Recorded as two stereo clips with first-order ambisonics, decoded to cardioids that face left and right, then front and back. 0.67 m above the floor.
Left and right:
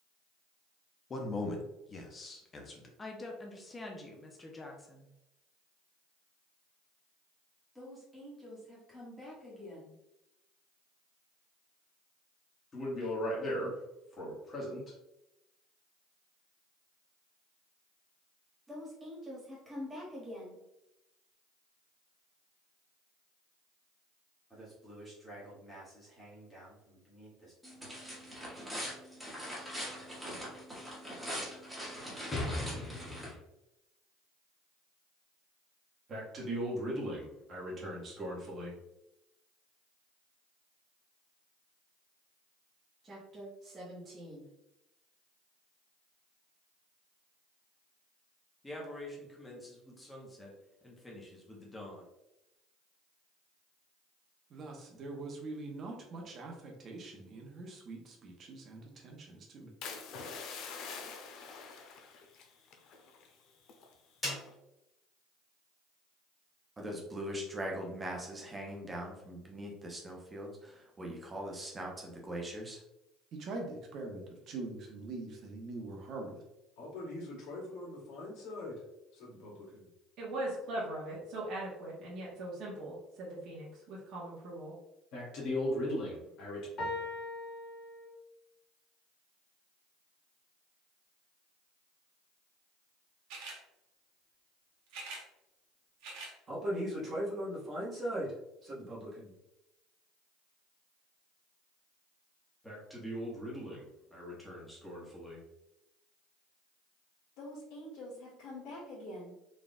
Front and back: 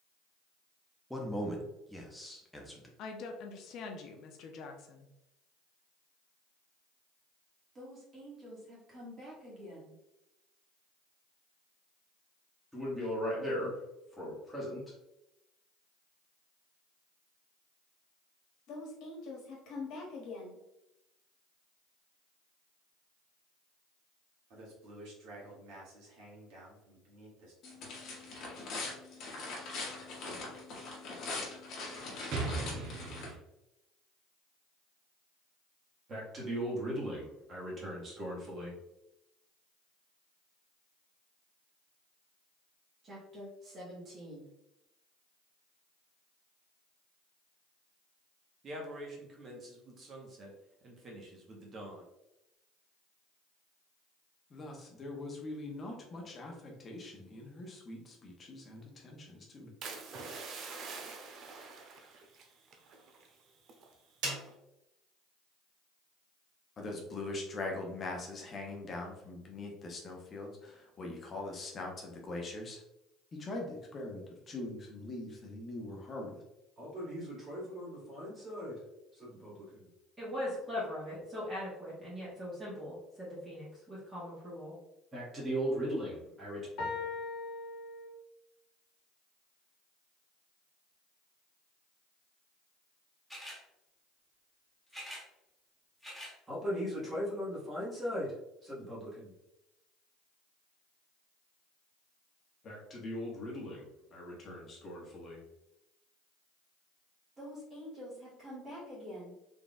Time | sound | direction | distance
1.1 | a man speaking | 85° left | 0.6 m
3.0 | a woman speaking | 15° left | 0.6 m
7.8 | a woman speaking | 170° left | 1.2 m
12.7 | a man speaking | 100° left | 1.1 m
18.7 | a woman speaking | 15° right | 1.4 m
24.5 | a man speaking | 175° left | 1.8 m
27.6 | tearing paper | 10° right | 1.2 m
32.3 | an explosion | 160° left | 0.9 m
36.1 | a man speaking | 135° right | 1.2 m
43.0 | a woman speaking | 140° right | 0.9 m
48.6 | a man speaking | 165° left | 0.8 m
54.5 | a man speaking | 55° right | 0.7 m
59.8 | a splash | 130° left | 0.5 m
64.2 | a snare drum | 170° left | 2 m
66.8 | a man speaking | 30° right | 0.6 m
73.3 | a man speaking | 60° right | 0.8 m
76.8 | a man speaking | 115° left | 2 m
80.2 | a woman speaking | 110° right | 1.1 m
85.1 | a man speaking | 110° left | 1.4 m
86.8 | a piano | 40° left | 1.6 m
93.3 | a camera shutter | 90° right | 1.1 m
96.5 | a man speaking | 125° right | 1.1 m
102.6 | a man speaking | straight ahead | 1.1 m
107.4 | a woman speaking | 115° left | 1.6 m